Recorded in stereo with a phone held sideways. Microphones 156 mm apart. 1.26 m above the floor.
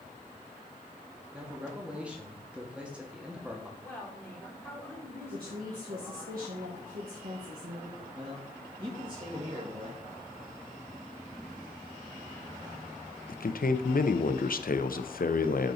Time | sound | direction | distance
1.3 | a man speaking | 10° right (ahead or behind) | 1.2 m
3.8 | a woman speaking | 15° left (ahead or behind) | 3.5 m
5.3 | a woman speaking | 70° right (ahead or behind) | 1.3 m
8.2 | a man speaking | 30° right (ahead or behind) | 1.4 m
13.3 | a man speaking | 70° left (ahead or behind) | 0.6 m